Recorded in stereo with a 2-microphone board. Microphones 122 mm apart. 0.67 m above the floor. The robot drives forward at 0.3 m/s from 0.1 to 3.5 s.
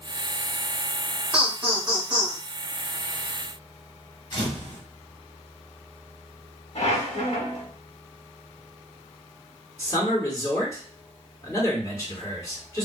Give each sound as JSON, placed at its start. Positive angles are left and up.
{"t": 1.3, "sound": "laughter", "side_deg": -10, "distance_m": 1.4}
{"t": 4.3, "sound": "a camera shutter", "side_deg": 40, "distance_m": 1.7}
{"t": 6.8, "sound": "a squeak", "side_deg": 65, "distance_m": 1.1}
{"t": 9.8, "sound": "a man speaking", "side_deg": 25, "distance_m": 2.5}